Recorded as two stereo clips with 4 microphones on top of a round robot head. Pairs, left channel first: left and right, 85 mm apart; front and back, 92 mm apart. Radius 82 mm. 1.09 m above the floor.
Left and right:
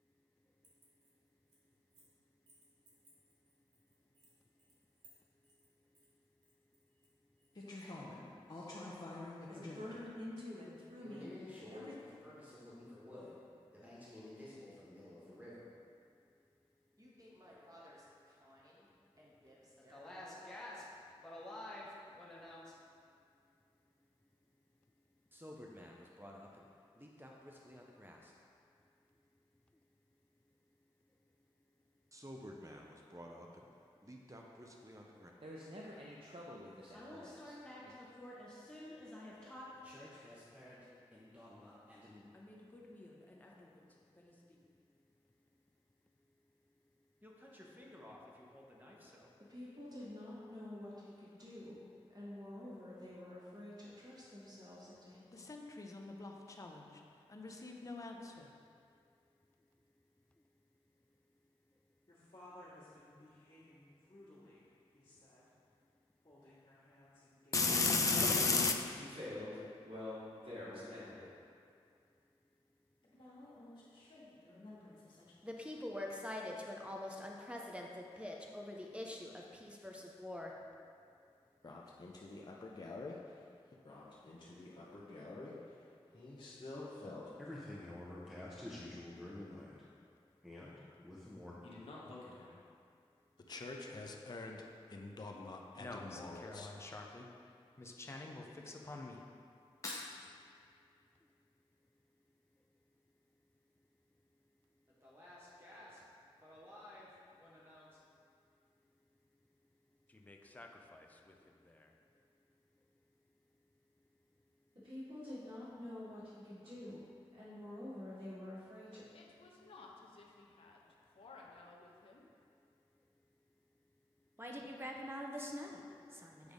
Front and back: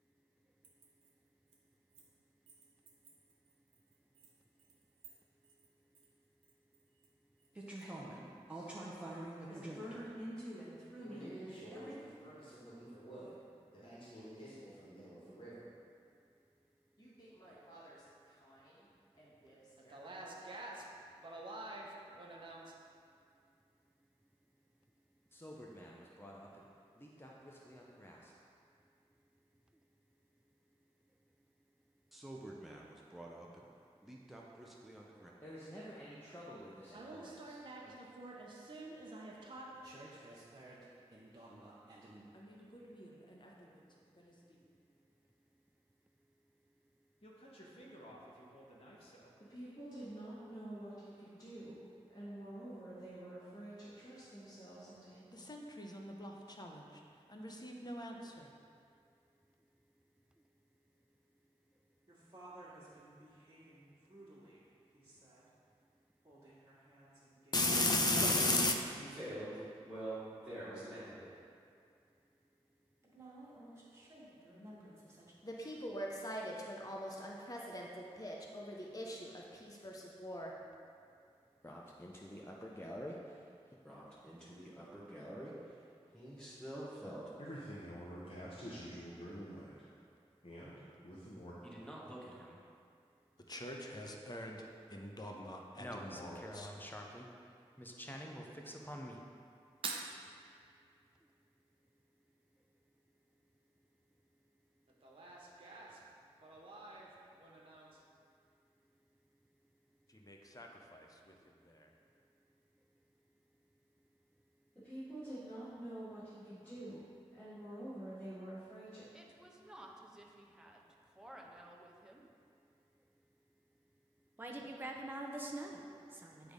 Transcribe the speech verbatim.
It's your helmet. I'll try and find room with the burn into and through me. Maybe the purpose of looking for wood. The bank seemed distant from the middle of the river. You think my father's kind and gives at the last gasp, but alive when announced. Sobered man was brought up and leaped out briskly on the grass. Sobered man was brought up and leaped out briskly on the grass. There was never any trouble with this. I will start back to the fort as soon as I have taught. Church was heard in Dogma and in... I made a good meal and afterwards fell asleep. You'll cut your finger off if you hold the knife so. The people did not know what he could do, and moreover they were afraid to trust themselves into him. The sentries on the bluff challenged and received no answer. Your father has been behaving brutally, he said, holding her hands and gazing. You failed. Well, there was an end of it. But now I want to shrink the remembrance of such. The people were excited to an almost unprecedented pitch over the issue of peace versus war. Brought into the upper gallery. Brought into the upper gallery. He still felt everything, however, passed as usual during the night. And, with more... He did not look at him. The church has erred in dogma and no, in morals. No, said Caroline sharply. Miss Channing will fix upon me. At the last gasp, but alive when announced. She makes sacrifice with him there. The people did not know what he could do, and moreover they were afraid to... It was not as if he had Coronel with him. Why didn't you grab him out of the snow, Simon?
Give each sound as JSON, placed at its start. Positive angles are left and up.
{"t": 0.6, "sound": "keys jangling", "azimuth_deg": -140, "distance_m": 0.7}
{"t": 7.5, "sound": "a woman speaking", "azimuth_deg": 110, "distance_m": 0.9}
{"t": 9.5, "sound": "a woman speaking", "azimuth_deg": -80, "distance_m": 1.3}
{"t": 11.0, "sound": "a man speaking", "azimuth_deg": -20, "distance_m": 1.7}
{"t": 17.0, "sound": "a woman speaking", "azimuth_deg": -45, "distance_m": 1.6}
{"t": 19.8, "sound": "a woman speaking", "azimuth_deg": 175, "distance_m": 1.0}
{"t": 25.3, "sound": "a man speaking", "azimuth_deg": -45, "distance_m": 0.6}
{"t": 32.1, "sound": "a man speaking", "azimuth_deg": -90, "distance_m": 0.5}
{"t": 35.4, "sound": "a man speaking", "azimuth_deg": -70, "distance_m": 0.5}
{"t": 36.9, "sound": "a woman speaking", "azimuth_deg": 170, "distance_m": 0.8}
{"t": 39.7, "sound": "a man speaking", "azimuth_deg": -155, "distance_m": 0.8}
{"t": 42.3, "sound": "a woman speaking", "azimuth_deg": 20, "distance_m": 1.1}
{"t": 47.2, "sound": "a man speaking", "azimuth_deg": -20, "distance_m": 1.0}
{"t": 49.4, "sound": "a woman speaking", "azimuth_deg": -50, "distance_m": 1.5}
{"t": 55.3, "sound": "a woman speaking", "azimuth_deg": 40, "distance_m": 0.8}
{"t": 62.1, "sound": "a woman speaking", "azimuth_deg": 130, "distance_m": 1.7}
{"t": 67.5, "sound": "frying", "azimuth_deg": 40, "distance_m": 0.5}
{"t": 68.8, "sound": "a man speaking", "azimuth_deg": -95, "distance_m": 2.5}
{"t": 73.0, "sound": "a woman speaking", "azimuth_deg": 120, "distance_m": 2.0}
{"t": 75.4, "sound": "a woman speaking", "azimuth_deg": -20, "distance_m": 0.6}
{"t": 81.6, "sound": "a man speaking", "azimuth_deg": 60, "distance_m": 0.6}
{"t": 83.8, "sound": "a man speaking", "azimuth_deg": 80, "distance_m": 1.1}
{"t": 87.4, "sound": "a man speaking", "azimuth_deg": -5, "distance_m": 0.9}
{"t": 91.6, "sound": "a man speaking", "azimuth_deg": 80, "distance_m": 1.3}
{"t": 93.4, "sound": "a man speaking", "azimuth_deg": 50, "distance_m": 0.6}
{"t": 95.8, "sound": "a man speaking", "azimuth_deg": 55, "distance_m": 0.7}
{"t": 99.8, "sound": "breaking glass", "azimuth_deg": 155, "distance_m": 0.6}
{"t": 104.9, "sound": "a woman speaking", "azimuth_deg": -155, "distance_m": 1.2}
{"t": 110.1, "sound": "a man speaking", "azimuth_deg": 25, "distance_m": 0.7}
{"t": 114.8, "sound": "a woman speaking", "azimuth_deg": -75, "distance_m": 2.0}
{"t": 119.1, "sound": "a woman speaking", "azimuth_deg": 100, "distance_m": 0.8}
{"t": 124.4, "sound": "a woman speaking", "azimuth_deg": -130, "distance_m": 0.7}